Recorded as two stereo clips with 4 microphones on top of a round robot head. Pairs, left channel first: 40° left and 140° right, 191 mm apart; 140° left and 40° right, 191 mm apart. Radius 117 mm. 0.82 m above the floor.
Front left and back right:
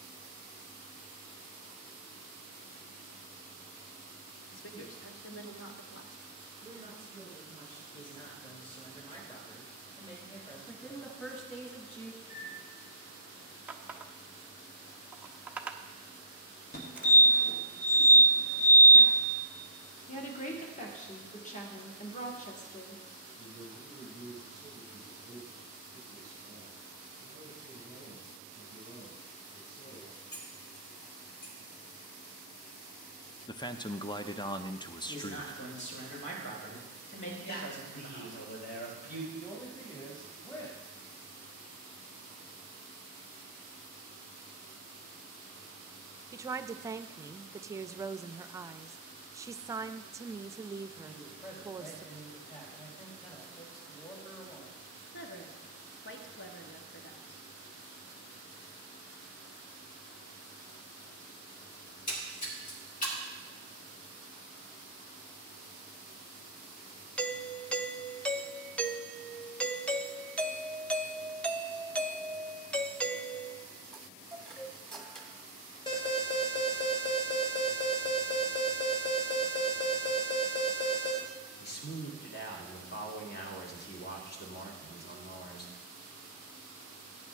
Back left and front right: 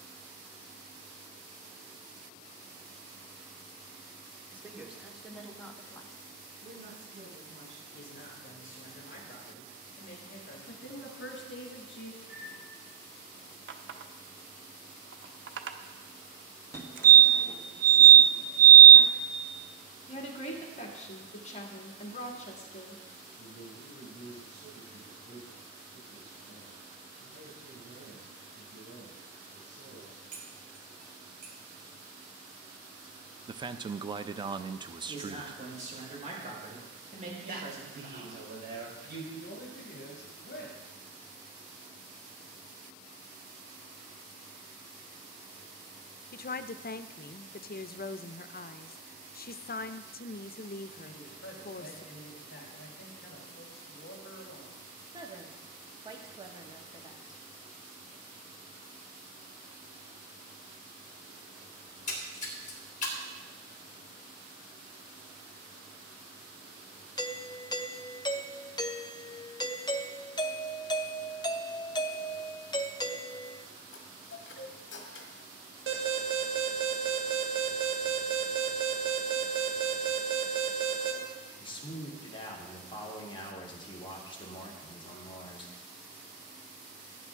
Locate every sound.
4.5 s a woman speaking: 40° left, 2.0 m; by 6.2 s 70° left, 1.4 m
6.6 s a woman speaking: 75° right, 4.5 m
7.9 s a man speaking: 100° left, 2 m
10.7 s a woman speaking: 120° left, 2.5 m
12.2 s a microwave: 75° right, 5.5 m
13.7 s a running tap: 55° right, 0.9 m
16.7 s a fire alarm: 65° left, 2 m
20.1 s a woman speaking: 90° left, 2 m
23.4 s a man speaking: 70° right, 5.5 m
30.3 s cutlery clinking: 10° left, 2.5 m
33.5 s a man speaking: straight ahead, 0.6 m
35.1 s a man speaking: 15° left, 4.5 m
37.5 s a man speaking: straight ahead, 3.5 m
39.3 s a woman speaking: 110° left, 1.9 m
46.3 s a woman speaking: 150° left, 0.6 m
51.0 s a man speaking: 95° left, 4 m
55.1 s a woman speaking: 25° left, 1.6 m
61.9 s a splash: 90° left, 2.5 m
67.2 s a doorbell: 115° left, 0.7 m
73.9 s a chime: 125° left, 1.2 m
75.9 s an alarm: 25° right, 3 m
81.6 s a man speaking: 75° left, 2.5 m